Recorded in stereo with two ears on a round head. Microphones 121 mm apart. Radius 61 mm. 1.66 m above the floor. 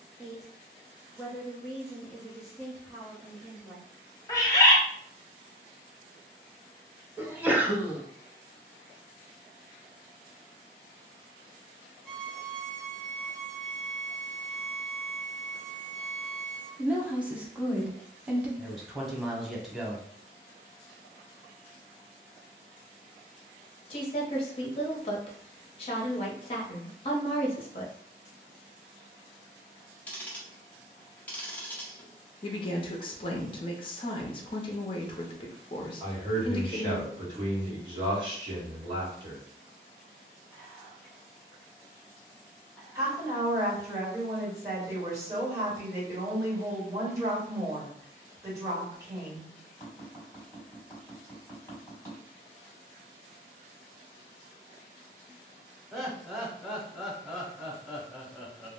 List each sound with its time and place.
0.2 s a woman speaking: centre (ahead or behind), 0.7 m
4.3 s a bird: 25° left (ahead or behind), 0.6 m
7.2 s a sneeze: 15° right (ahead or behind), 0.7 m
12.1 s a violin: 5° left (ahead or behind), 0.7 m
16.8 s a woman speaking: 10° right (ahead or behind), 0.7 m
18.6 s a man speaking: centre (ahead or behind), 0.7 m
23.9 s a woman speaking: 45° left (ahead or behind), 0.8 m
30.1 s ticking: 10° left (ahead or behind), 0.8 m
32.4 s a woman speaking: 35° left (ahead or behind), 0.6 m
36.0 s a man speaking: 35° right (ahead or behind), 1.3 m
40.5 s whispering: 15° left (ahead or behind), 0.7 m
43.0 s a woman speaking: 25° right (ahead or behind), 1.4 m
49.8 s tapping: 10° left (ahead or behind), 1.6 m
55.9 s laughter: centre (ahead or behind), 0.7 m